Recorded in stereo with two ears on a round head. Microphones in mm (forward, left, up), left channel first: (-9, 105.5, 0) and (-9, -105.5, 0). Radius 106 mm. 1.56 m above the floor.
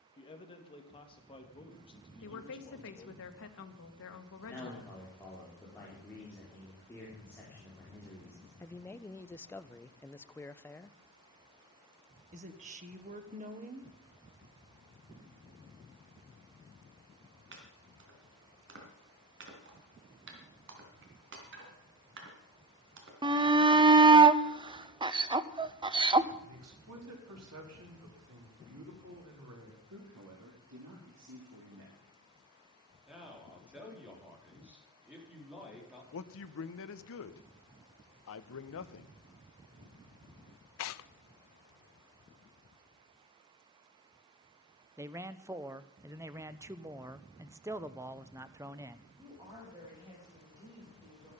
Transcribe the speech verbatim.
You evidently classified voters into They were face to face with their pet uncle, their Uncle Reginald. Melancholy followed, but by degrees I gained a clear conception of my miseries. Have you made any discovery in this queer affair? Isn't she worth knowing? Exquisite perception of things beautiful and rare. Proof, however, did not exceed what you meant. Now, I'll tell you, Hawkins, if you like, I'll... What do you bring that is good? I bring nothing. They ran four, and then they ran two more, and still the ball was not thrown in. You are very handsome indeed, Theodore.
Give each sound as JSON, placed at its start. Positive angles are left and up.
{"t": 0.2, "sound": "a man speaking", "side_deg": 20, "distance_m": 1.9}
{"t": 2.2, "sound": "a woman speaking", "side_deg": 55, "distance_m": 1.6}
{"t": 4.5, "sound": "a man speaking", "side_deg": 10, "distance_m": 4.0}
{"t": 8.6, "sound": "a man speaking", "side_deg": 10, "distance_m": 0.6}
{"t": 12.3, "sound": "a woman speaking", "side_deg": -30, "distance_m": 1.3}
{"t": 17.5, "sound": "chopping", "side_deg": -55, "distance_m": 3.0}
{"t": 23.2, "sound": "a shout", "side_deg": -20, "distance_m": 0.8}
{"t": 26.4, "sound": "a man speaking", "side_deg": -70, "distance_m": 3.5}
{"t": 29.9, "sound": "a man speaking", "side_deg": -85, "distance_m": 3.0}
{"t": 33.1, "sound": "a man speaking", "side_deg": -5, "distance_m": 4.0}
{"t": 36.1, "sound": "a man speaking", "side_deg": 60, "distance_m": 0.9}
{"t": 40.8, "sound": "tearing paper", "side_deg": 60, "distance_m": 0.5}
{"t": 45.0, "sound": "a man speaking", "side_deg": -10, "distance_m": 0.6}
{"t": 49.2, "sound": "a woman speaking", "side_deg": -15, "distance_m": 9.5}